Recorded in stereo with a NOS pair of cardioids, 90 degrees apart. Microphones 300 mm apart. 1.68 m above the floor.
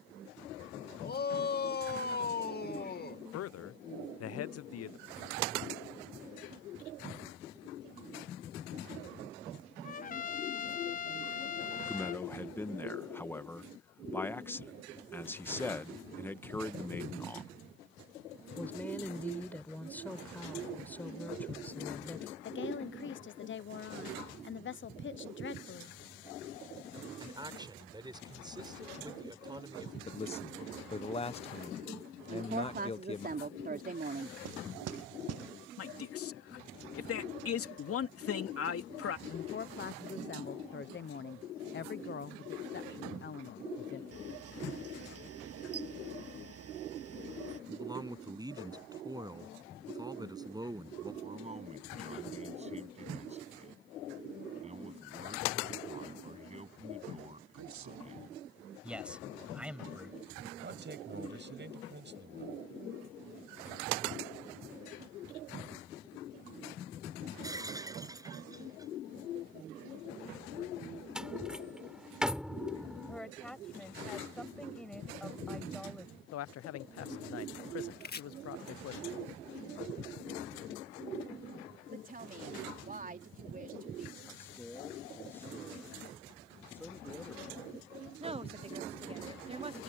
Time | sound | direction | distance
1.0 | a shout | 30° left | ?
3.3 | a man speaking | 55° left | ?
9.8 | a trumpet | 30° left | ?
11.9 | a man speaking | 5° left | ?
18.6 | a woman speaking | 5° left | ?
22.4 | a woman speaking | 40° left | ?
27.2 | a man speaking | 15° right | ?
30.1 | a man speaking | 20° left | ?
32.3 | a woman speaking | 30° right | ?
34.5 | knocking | 60° right | ?
35.8 | a man speaking | 50° left | ?
39.3 | a woman speaking | 35° left | ?
44.1 | a camera shutter | 55° right | ?
47.7 | a man speaking | 15° right | ?
51.2 | a man speaking | 20° right | ?
57.5 | a man speaking | 70° right | ?
58.8 | a man speaking | 5° right | ?
60.6 | a man speaking | 35° right | ?
67.4 | breaking glass | 10° right | ?
71.2 | a door slam | 5° right | ?
73.1 | a woman speaking | straight ahead | ?
76.3 | a man speaking | 55° left | ?
78.0 | chopping | 35° left | ?
81.9 | a woman speaking | 30° right | ?
84.3 | a man speaking | 5° left | ?
88.2 | a woman speaking | 20° right | ?